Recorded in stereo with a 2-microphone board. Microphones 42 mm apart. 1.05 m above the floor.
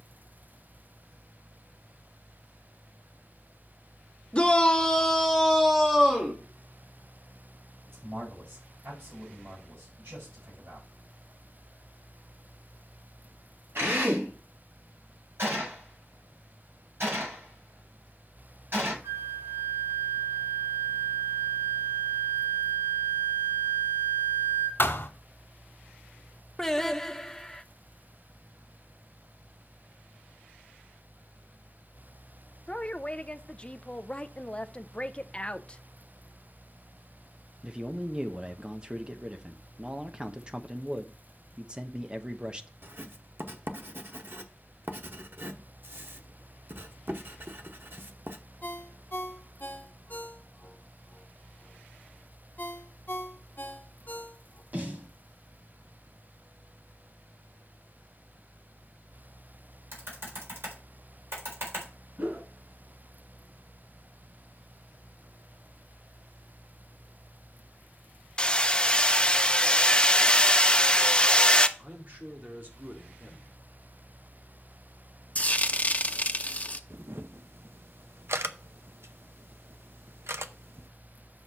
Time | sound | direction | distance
4.3 | a shout | 25° left (ahead or behind) | 1.7 m
7.8 | a man speaking | 65° right (ahead or behind) | 6 m
13.8 | a drill | 85° right | 6 m
15.4 | a gunshot | 70° right (ahead or behind) | 6.5 m
19.0 | a flute | 80° right | 2.5 m
24.8 | a thud | 70° left (ahead or behind) | 1.6 m
26.6 | singing | 10° left (ahead or behind) | 0.6 m
32.7 | a woman speaking | 25° left (ahead or behind) | 0.6 m
37.6 | a man speaking | 20° right (ahead or behind) | 0.9 m
42.8 | writing | 60° right (ahead or behind) | 0.9 m
48.6 | a ringtone | 50° left (ahead or behind) | 0.8 m
54.7 | a snare drum | 40° right (ahead or behind) | 1.8 m
59.9 | typing on a keyboard | 75° right (ahead or behind) | 4 m
62.2 | a whoosh | 50° right (ahead or behind) | 2.5 m
68.4 | hammering | 20° left (ahead or behind) | 0.6 m
71.8 | a man speaking | 45° right (ahead or behind) | 2.5 m
75.3 | frying | 35° left (ahead or behind) | 0.5 m
76.9 | a camera shutter | 80° right | 0.6 m